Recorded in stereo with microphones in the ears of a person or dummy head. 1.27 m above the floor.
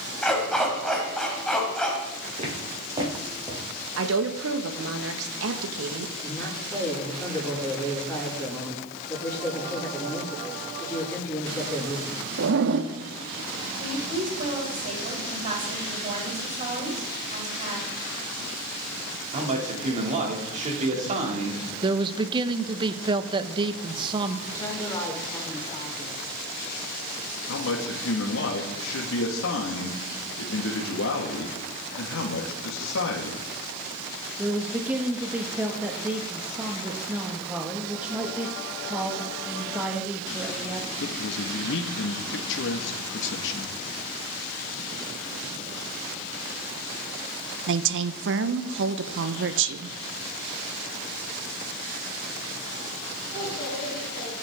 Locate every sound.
0.2 s a dog barking: centre (ahead or behind), 4 m
2.4 s footsteps: 30° right (ahead or behind), 6.5 m; by 3.6 s 15° right (ahead or behind), 6 m
4.0 s a woman speaking: 75° right (ahead or behind), 1.9 m
6.2 s a man speaking: 15° left (ahead or behind), 9.5 m
12.4 s a zipper: 65° right (ahead or behind), 1.2 m
13.8 s a woman speaking: 40° right (ahead or behind), 6 m
19.3 s a man speaking: 40° right (ahead or behind), 3 m
21.8 s a man speaking: 25° right (ahead or behind), 1.2 m
24.5 s a woman speaking: 10° left (ahead or behind), 3.5 m
27.5 s a man speaking: 70° left (ahead or behind), 2 m
34.4 s a man speaking: 5° right (ahead or behind), 1.4 m
41.0 s a man speaking: 65° left (ahead or behind), 2 m
47.7 s a woman speaking: 65° right (ahead or behind), 1.2 m
53.3 s a child speaking: 30° left (ahead or behind), 8 m